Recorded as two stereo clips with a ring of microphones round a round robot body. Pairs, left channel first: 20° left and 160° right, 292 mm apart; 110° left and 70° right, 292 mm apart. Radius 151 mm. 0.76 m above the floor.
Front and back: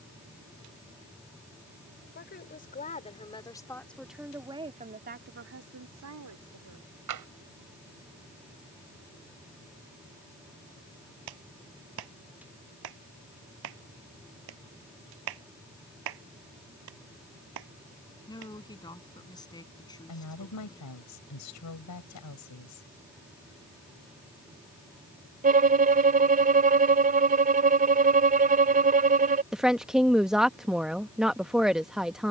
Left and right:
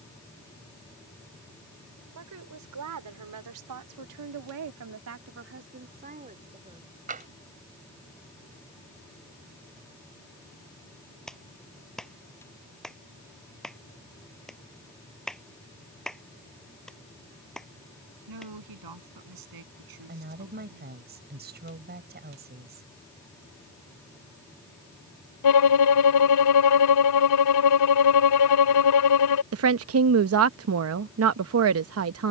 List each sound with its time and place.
2.1 s a woman speaking: 35° right; by 6.8 s 140° right
7.1 s tapping: 130° right
11.3 s a clap: 160° right
18.3 s a woman speaking: 55° right
20.1 s a woman speaking: 10° right
25.4 s a violin: 140° left
29.5 s a woman speaking: 70° right